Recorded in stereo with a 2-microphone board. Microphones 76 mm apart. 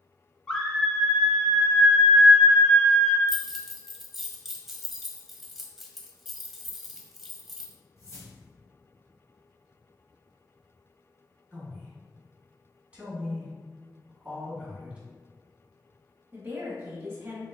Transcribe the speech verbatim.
Tell me. Tell me all about it. The barricade is hand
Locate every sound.
0.5 s a scream: 10° left (ahead or behind), 1.0 m
3.3 s keys jangling: centre (ahead or behind), 0.7 m
8.0 s a whoosh: 40° left (ahead or behind), 1.0 m
11.5 s a man speaking: 15° right (ahead or behind), 2.0 m
16.3 s a woman speaking: 30° right (ahead or behind), 1.5 m